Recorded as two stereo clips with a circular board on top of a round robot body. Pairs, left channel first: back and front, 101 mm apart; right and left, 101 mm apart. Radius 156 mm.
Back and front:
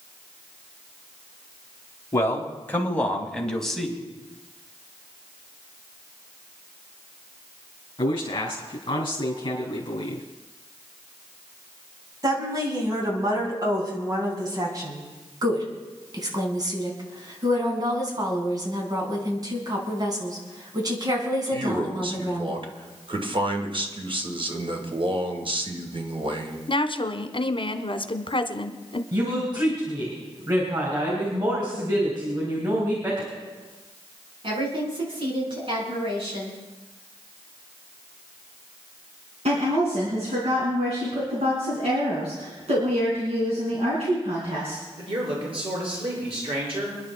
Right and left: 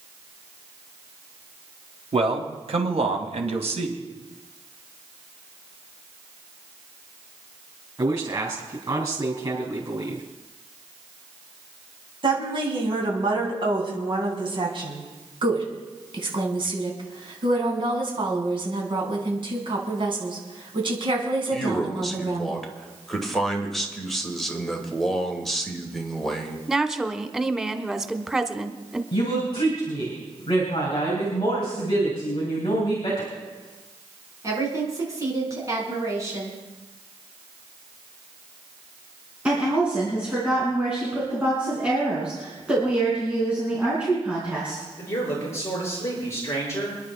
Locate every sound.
2.1 s a man speaking: 115° left, 2.5 m; by 4.0 s 90° left, 2.5 m
8.0 s a man speaking: 135° left, 4 m
12.2 s a woman speaking: 50° left, 4 m
15.4 s a woman speaking: 50° left, 3.5 m
21.5 s a man speaking: straight ahead, 2.5 m
26.7 s a woman speaking: 175° left, 1.4 m
29.1 s a woman speaking: 45° right, 4 m
34.4 s a woman speaking: 30° left, 5.5 m
39.5 s a woman speaking: 10° left, 4 m
45.0 s a man speaking: 25° right, 8 m